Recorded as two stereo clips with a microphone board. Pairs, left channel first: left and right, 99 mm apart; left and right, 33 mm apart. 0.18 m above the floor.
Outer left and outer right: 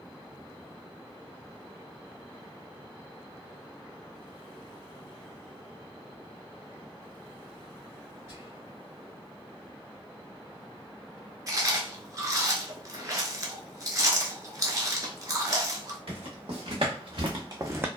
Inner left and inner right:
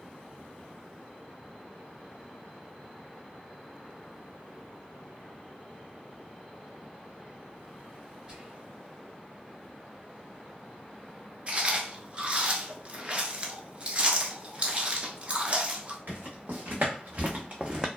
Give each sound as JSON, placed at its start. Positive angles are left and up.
{"t": 8.3, "sound": "whispering", "side_deg": -30, "distance_m": 1.4}
{"t": 11.5, "sound": "chewing", "side_deg": -35, "distance_m": 0.7}
{"t": 16.1, "sound": "footsteps", "side_deg": -75, "distance_m": 1.5}